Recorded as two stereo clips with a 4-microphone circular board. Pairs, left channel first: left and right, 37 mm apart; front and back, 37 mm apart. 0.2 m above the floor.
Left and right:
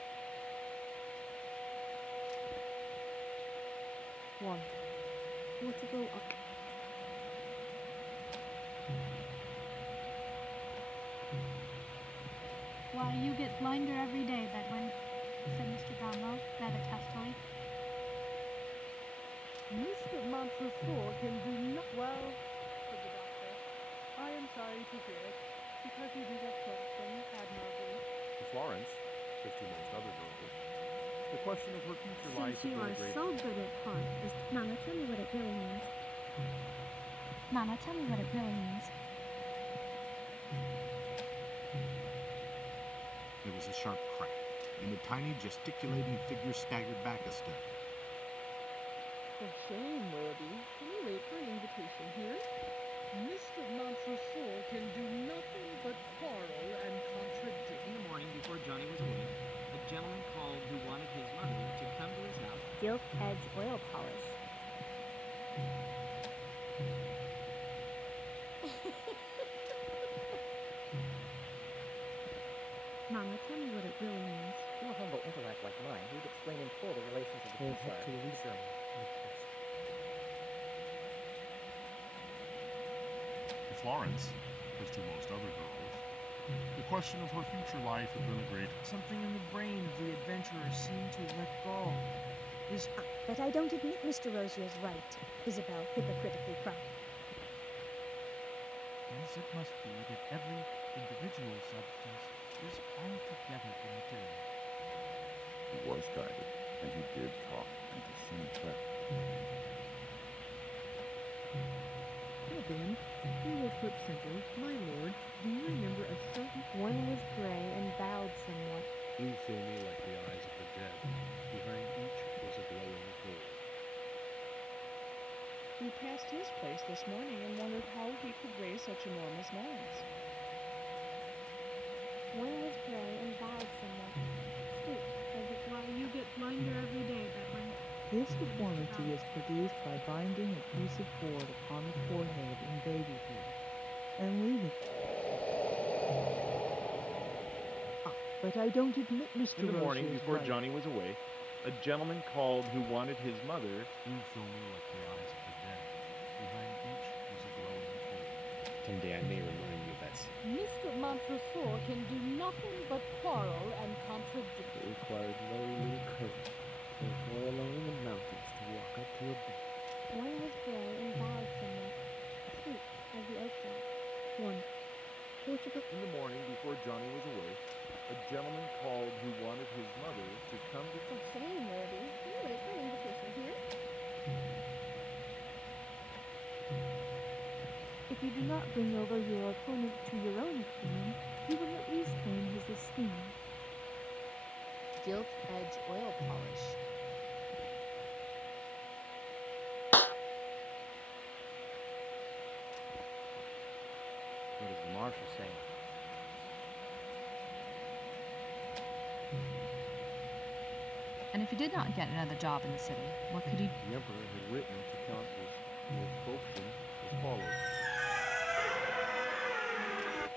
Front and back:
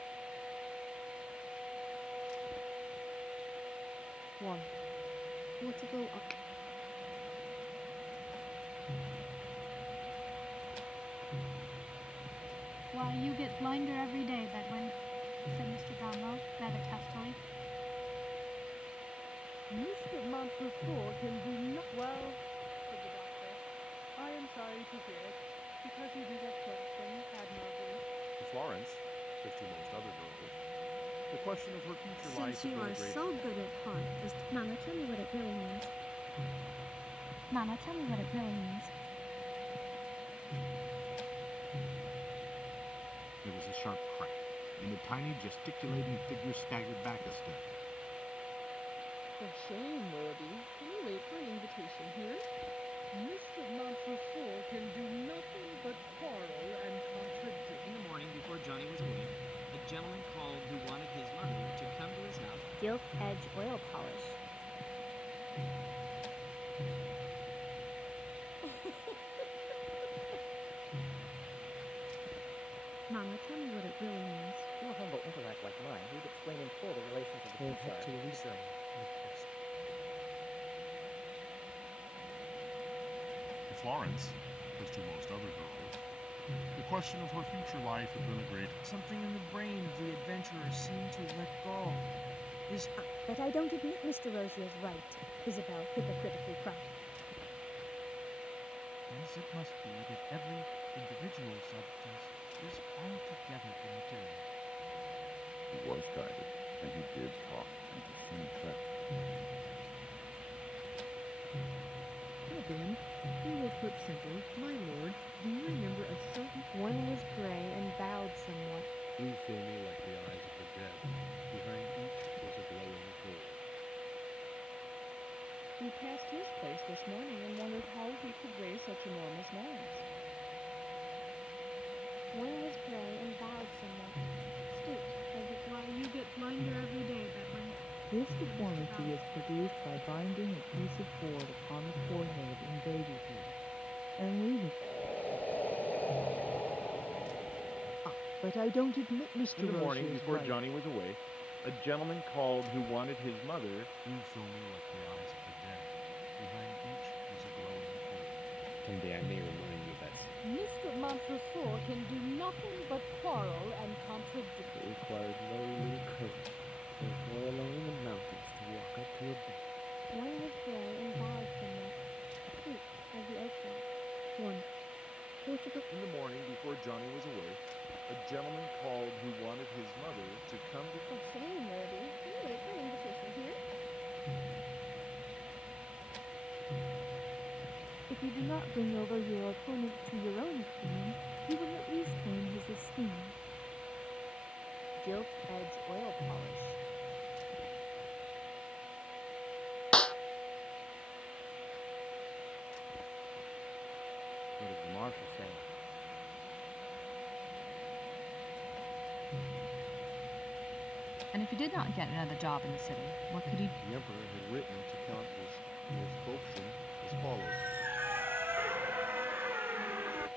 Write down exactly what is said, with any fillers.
one. What to go up? Why, you get blinder every day, Bedwin, said Mister Brownlow, rather testily. Mister Montresor can do not well, said the doctor. I am sorry to hear it, because you do that sort of thing admirably. To Florence, as to most other girls, the question of her future life Since you are great... so good at heart as to... Nana, tell me what it really means. Nana, tell me what it really means. There was a sharp crack, and the tiny gesticulating figure staggered back a step. For shame, Willoughby. Can we wait for an invitation here? Mister Montresor can do nothing but quarrel and contradict. In the morning, before Johnny was awake, a gentleman called who wanted his mother to come to his house. Gilt edge oil polish. Nana, tell me what it really means. To a humble intellect like mine, he'd explain in full the relations of the Hold up to Louisa, request. To Florence, as to most other girls, the question of her future life had been a great... Something in the brain of the adventurer seemed to let go. His... Ah, but I don't admit Mister Rozier's right, Isabel hypocritically cried. Hence it must be that every individual substance is altogether immaterial. He was guided, and he did talk, and to some effect. Bedwin, we will put simply, my lord, do you remember a certain... One was gray and bowed somewhat. Blue filmy like the eyes of the dead. Behind each was a glowing gold. Who passed his place this morning and wondered how he could raise such enormous noise. One was gray and bowed somewhat. Speak, as if... Why, you get blinder every day, Bedwin. This deformity is produced by binding a piece of board upon the forehead in babyhood, and leaving... Ah, but I don't admit Mister In the morning, Rozier's before right. Johnny was awake, a gentleman called who wanted his mother... Blue filmy like the eyes of the dead. Behind each was a glowing coal. Someday I may remind you of that scene. Mister Montresor can do nothing but quarrel and contradict. It required no little courage for a boy alone in the mountains to walk up to a bed. One was gray and bowed somewhat, sleek as the oak bark. One. Portugal. In the morning, before Johnny was awake, a gentleman called who wanted his mother to come to... For shame, Willoughby. Can we wait for an invitation here? If you do not bring over your opponent to your own opinion, you will at least gain his esteem. Gilt edge oil polish. What does the marshal say? And if he did not get another job in the city, what could he... The emperor had written to Count Wolfsboption as follows.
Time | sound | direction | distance
4.4 | a woman speaking | 60° left | ?
6.3 | a finger snap | 75° left | ?
12.9 | a woman speaking | 135° left | ?
19.7 | a woman speaking | 10° right | ?
21.9 | a woman speaking | 45° left | ?
28.4 | a man speaking | 70° left | ?
32.2 | a woman speaking | 115° right | ?
34.5 | a woman speaking | 65° left | ?
37.5 | a woman speaking | 165° left | ?
43.4 | a man speaking | 10° left | ?
49.4 | a woman speaking | 55° right | ?
53.1 | a woman speaking | 160° right | ?
57.9 | a man speaking | 75° right | ?
62.7 | a woman speaking | 65° left | ?
68.6 | a giggle | straight ahead | ?
73.1 | a woman speaking | 130° right | ?
74.8 | a man speaking | 40° right | ?
77.6 | a man speaking | 75° right | ?
83.7 | a man speaking | 140° right | ?
88.8 | a woman speaking | 60° left | ?
93.0 | a woman speaking | 5° left | ?
99.1 | a man speaking | 35° right | ?
105.7 | a man speaking | 40° right | ?
112.5 | a woman speaking | 130° left | ?
116.7 | a woman speaking | 85° left | ?
119.2 | a man speaking | 25° left | ?
125.8 | a woman speaking | 170° right | ?
132.3 | a woman speaking | 60° right | ?
135.7 | a woman speaking | 125° right | ?
138.1 | a woman speaking | straight ahead | ?
144.8 | breathing | 40° left | ?
148.1 | a woman speaking | 50° left | ?
149.6 | a man speaking | 20° right | ?
154.1 | a man speaking | 85° left | ?
158.8 | a man speaking | 30° right | ?
160.4 | a woman speaking | 140° right | ?
164.7 | a man speaking | 40° left | ?
170.1 | a woman speaking | 30° right | ?
174.4 | a woman speaking | 140° left | ?
175.9 | a man speaking | 90° left | ?
181.1 | a woman speaking | 45° right | ?
188.1 | a woman speaking | 30° left | ?
195.0 | a woman speaking | 10° right | ?
199.9 | a snare drum | 60° left | ?
204.6 | a man speaking | 15° right | ?
211.3 | a woman speaking | 10° left | ?
213.8 | a man speaking | 55° left | ?
217.4 | a squeak | 175° right | ?